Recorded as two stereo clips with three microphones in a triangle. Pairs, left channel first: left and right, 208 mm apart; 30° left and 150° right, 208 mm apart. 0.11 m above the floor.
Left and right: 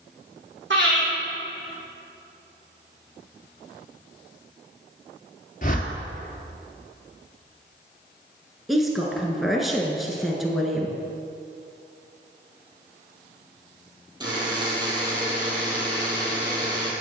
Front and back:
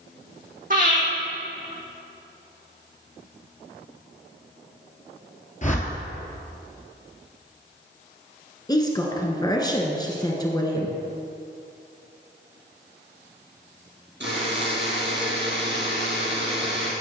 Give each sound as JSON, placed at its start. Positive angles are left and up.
{"t": 0.7, "sound": "breathing", "azimuth_deg": -105, "distance_m": 4.0}
{"t": 5.6, "sound": "a whoosh", "azimuth_deg": 65, "distance_m": 1.5}
{"t": 8.7, "sound": "a woman speaking", "azimuth_deg": 0, "distance_m": 1.4}
{"t": 14.2, "sound": "a buzzer", "azimuth_deg": -155, "distance_m": 3.5}